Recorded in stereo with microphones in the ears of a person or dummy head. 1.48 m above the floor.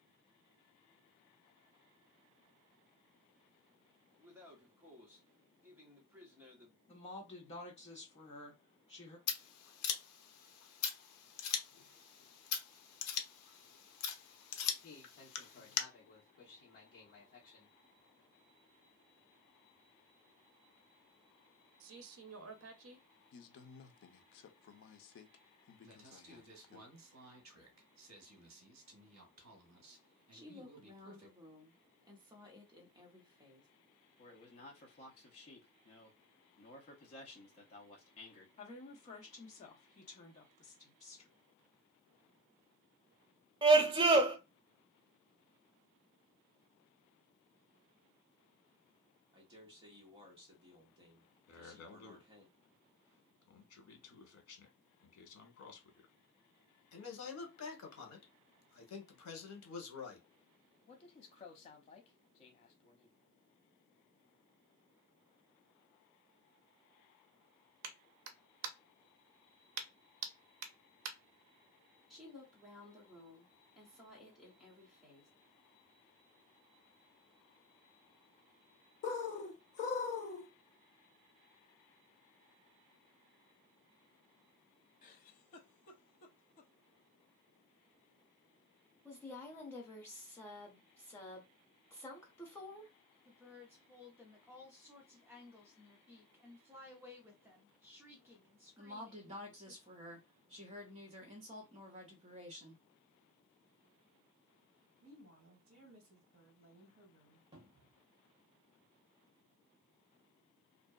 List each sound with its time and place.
4.2 s a man speaking: 10° right (ahead or behind), 0.9 m
6.9 s a woman speaking: 30° left (ahead or behind), 1.0 m
9.3 s scissors: 85° left, 0.5 m
14.8 s a man speaking: 50° left (ahead or behind), 0.9 m
21.8 s a man speaking: 65° right (ahead or behind), 0.6 m
23.3 s a man speaking: 55° left (ahead or behind), 0.6 m
25.8 s a man speaking: 65° right (ahead or behind), 0.7 m
30.3 s a woman speaking: 15° right (ahead or behind), 0.8 m
34.2 s a man speaking: 30° left (ahead or behind), 0.7 m
38.6 s a woman speaking: 35° left (ahead or behind), 0.9 m
43.6 s a scream: 25° right (ahead or behind), 0.5 m
49.3 s a man speaking: 20° right (ahead or behind), 0.7 m
51.5 s a man speaking: 85° left, 1.0 m
56.9 s a man speaking: 85° left, 1.0 m
60.9 s a man speaking: 35° left (ahead or behind), 0.5 m
67.8 s a clap: 70° right (ahead or behind), 0.5 m
72.1 s a woman speaking: centre (ahead or behind), 1.0 m
79.0 s a bird: 35° left (ahead or behind), 0.5 m
85.0 s a giggle: 50° left (ahead or behind), 0.6 m
89.0 s a woman speaking: 15° left (ahead or behind), 0.9 m
93.2 s a woman speaking: 5° right (ahead or behind), 0.7 m
98.8 s a woman speaking: 30° right (ahead or behind), 0.8 m
105.0 s a woman speaking: 40° right (ahead or behind), 1.2 m
107.5 s a cupboard door: 25° right (ahead or behind), 0.6 m